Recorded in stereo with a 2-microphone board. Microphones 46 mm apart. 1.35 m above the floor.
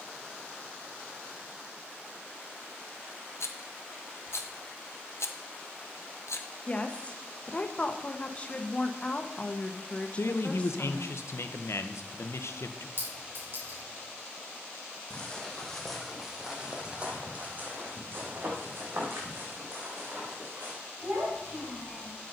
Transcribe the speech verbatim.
Yes, but I thought perhaps you had worn out all your courage. Clearly he was time. anxious to make amends for the mischief.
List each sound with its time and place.
3.4 s a rattle: 75° left (ahead or behind), 0.7 m
6.7 s a woman speaking: 25° left (ahead or behind), 1.0 m
10.2 s a man speaking: 75° left (ahead or behind), 0.8 m
13.0 s a clink: 60° right (ahead or behind), 5 m
15.1 s footsteps: 20° left (ahead or behind), 2.5 m; by 20.8 s 70° right (ahead or behind), 5 m
21.0 s a child speaking: 60° right (ahead or behind), 5 m